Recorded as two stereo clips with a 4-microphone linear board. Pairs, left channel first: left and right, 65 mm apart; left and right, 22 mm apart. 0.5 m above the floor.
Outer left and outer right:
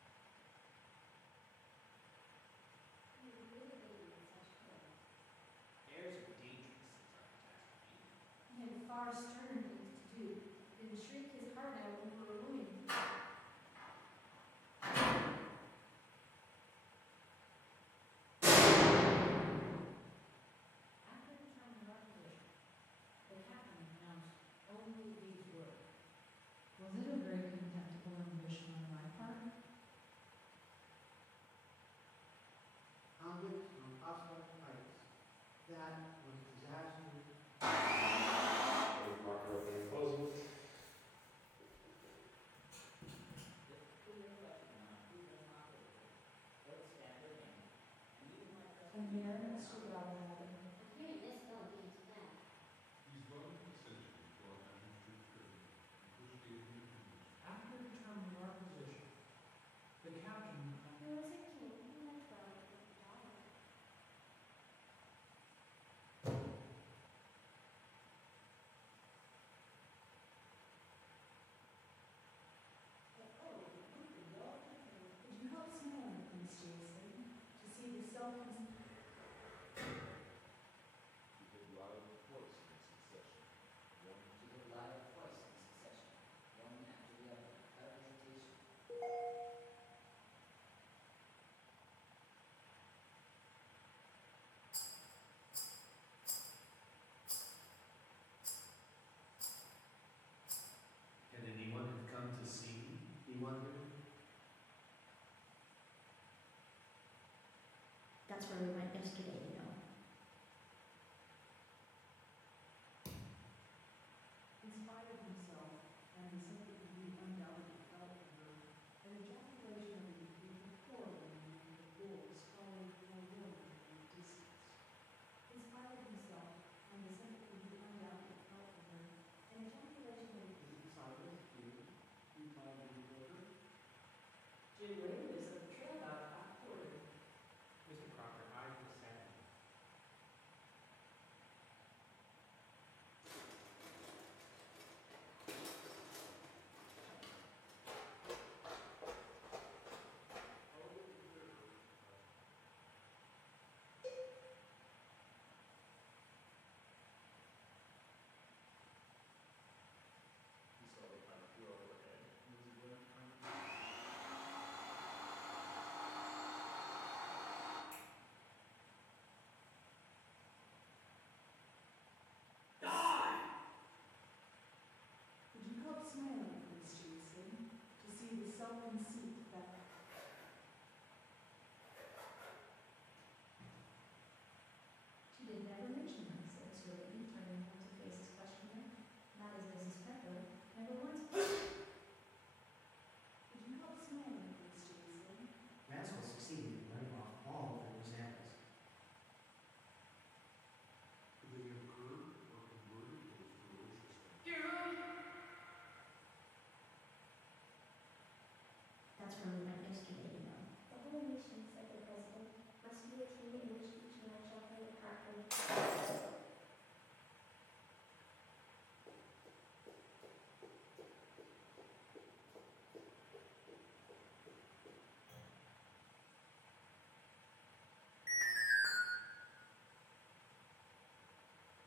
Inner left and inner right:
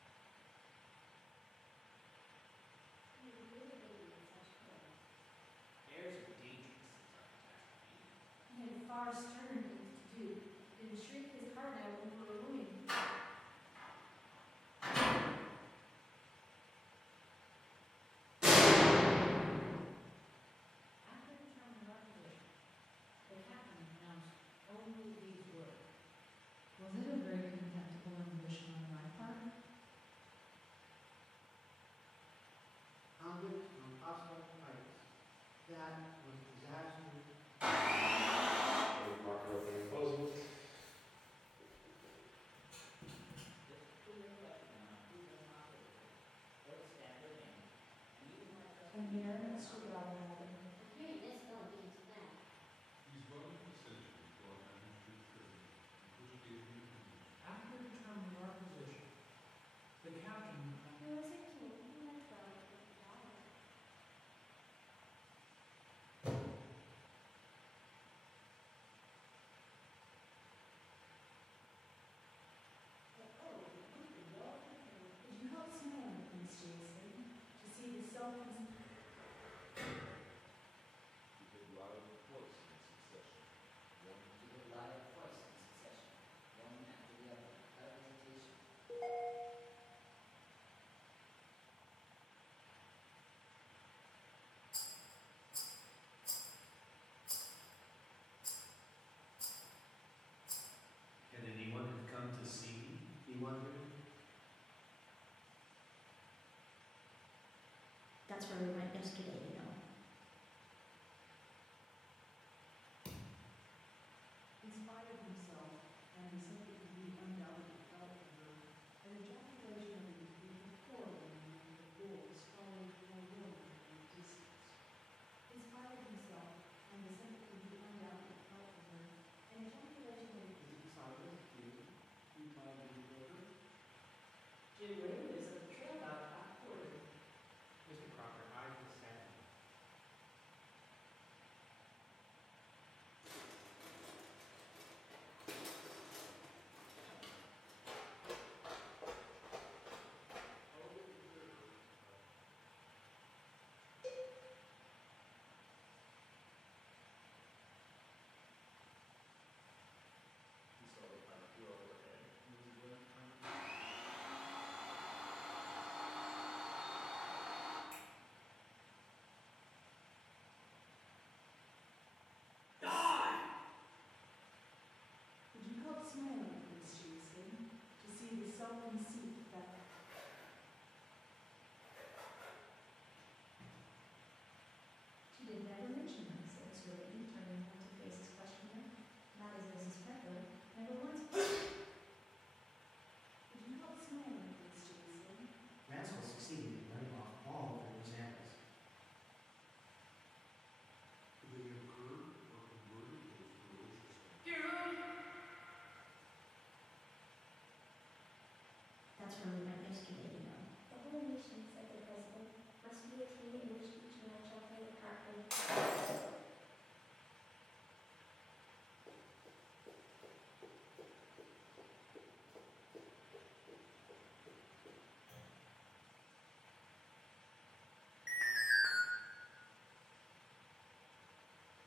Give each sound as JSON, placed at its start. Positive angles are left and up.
{"t": 3.2, "sound": "a woman speaking", "side_deg": 25, "distance_m": 1.0}
{"t": 5.9, "sound": "a man speaking", "side_deg": -5, "distance_m": 0.7}
{"t": 8.5, "sound": "a woman speaking", "side_deg": 10, "distance_m": 1.4}
{"t": 12.9, "sound": "a door slam", "side_deg": 30, "distance_m": 1.8}
{"t": 18.4, "sound": "a door slam", "side_deg": -35, "distance_m": 0.8}
{"t": 21.0, "sound": "a man speaking", "side_deg": 25, "distance_m": 1.7}
{"t": 26.8, "sound": "a woman speaking", "side_deg": 15, "distance_m": 0.7}
{"t": 33.2, "sound": "a man speaking", "side_deg": 35, "distance_m": 1.7}
{"t": 37.6, "sound": "a blender", "side_deg": -80, "distance_m": 0.9}
{"t": 38.9, "sound": "writing", "side_deg": 40, "distance_m": 0.8}
{"t": 43.7, "sound": "a man speaking", "side_deg": -40, "distance_m": 1.0}
{"t": 48.9, "sound": "a woman speaking", "side_deg": -30, "distance_m": 1.4}
{"t": 50.8, "sound": "a woman speaking", "side_deg": -40, "distance_m": 1.9}
{"t": 53.0, "sound": "a man speaking", "side_deg": 20, "distance_m": 1.2}
{"t": 57.4, "sound": "a man speaking", "side_deg": -20, "distance_m": 0.9}
{"t": 61.0, "sound": "a woman speaking", "side_deg": 20, "distance_m": 0.6}
{"t": 66.2, "sound": "a whoosh", "side_deg": -55, "distance_m": 0.6}
{"t": 73.2, "sound": "a woman speaking", "side_deg": -55, "distance_m": 1.9}
{"t": 75.2, "sound": "a woman speaking", "side_deg": -10, "distance_m": 1.6}
{"t": 78.7, "sound": "a cupboard door", "side_deg": 35, "distance_m": 0.9}
{"t": 81.3, "sound": "a man speaking", "side_deg": -15, "distance_m": 1.1}
{"t": 84.4, "sound": "a man speaking", "side_deg": 10, "distance_m": 1.4}
{"t": 88.9, "sound": "a ringtone", "side_deg": 35, "distance_m": 0.6}
{"t": 94.7, "sound": "a rattle", "side_deg": 20, "distance_m": 0.8}
{"t": 101.3, "sound": "a man speaking", "side_deg": 40, "distance_m": 0.9}
{"t": 108.3, "sound": "a woman speaking", "side_deg": 20, "distance_m": 0.7}
{"t": 113.0, "sound": "a thud", "side_deg": 70, "distance_m": 0.6}
{"t": 114.6, "sound": "a woman speaking", "side_deg": 30, "distance_m": 0.7}
{"t": 120.6, "sound": "a woman speaking", "side_deg": -45, "distance_m": 1.3}
{"t": 125.5, "sound": "a woman speaking", "side_deg": -5, "distance_m": 1.5}
{"t": 130.6, "sound": "a man speaking", "side_deg": -15, "distance_m": 0.7}
{"t": 134.8, "sound": "a woman speaking", "side_deg": -65, "distance_m": 1.6}
{"t": 137.9, "sound": "a man speaking", "side_deg": -30, "distance_m": 0.9}
{"t": 143.2, "sound": "a drawer", "side_deg": 5, "distance_m": 0.6}
{"t": 147.9, "sound": "running footsteps", "side_deg": 25, "distance_m": 0.8}
{"t": 150.7, "sound": "a man speaking", "side_deg": 40, "distance_m": 1.2}
{"t": 154.0, "sound": "a cowbell", "side_deg": 25, "distance_m": 0.9}
{"t": 160.8, "sound": "a man speaking", "side_deg": 5, "distance_m": 0.9}
{"t": 163.4, "sound": "a blender", "side_deg": -50, "distance_m": 0.6}
{"t": 167.9, "sound": "a finger snap", "side_deg": 30, "distance_m": 1.5}
{"t": 172.8, "sound": "a shout", "side_deg": -30, "distance_m": 0.8}
{"t": 175.5, "sound": "a woman speaking", "side_deg": -25, "distance_m": 0.8}
{"t": 179.7, "sound": "a zipper", "side_deg": 30, "distance_m": 1.0}
{"t": 183.2, "sound": "a rattle", "side_deg": -65, "distance_m": 0.7}
{"t": 185.3, "sound": "a woman speaking", "side_deg": -10, "distance_m": 2.0}
{"t": 191.3, "sound": "a sneeze", "side_deg": -20, "distance_m": 0.8}
{"t": 193.5, "sound": "a woman speaking", "side_deg": -15, "distance_m": 1.4}
{"t": 195.9, "sound": "a man speaking", "side_deg": 5, "distance_m": 1.2}
{"t": 201.4, "sound": "a man speaking", "side_deg": -15, "distance_m": 0.7}
{"t": 204.4, "sound": "singing", "side_deg": 10, "distance_m": 0.9}
{"t": 209.2, "sound": "a woman speaking", "side_deg": -10, "distance_m": 1.5}
{"t": 210.9, "sound": "a woman speaking", "side_deg": -40, "distance_m": 1.8}
{"t": 215.5, "sound": "breaking glass", "side_deg": 10, "distance_m": 0.9}
{"t": 219.1, "sound": "running footsteps", "side_deg": -45, "distance_m": 1.4}
{"t": 225.3, "sound": "a clunk", "side_deg": -10, "distance_m": 1.3}
{"t": 228.3, "sound": "an alarm", "side_deg": -45, "distance_m": 0.8}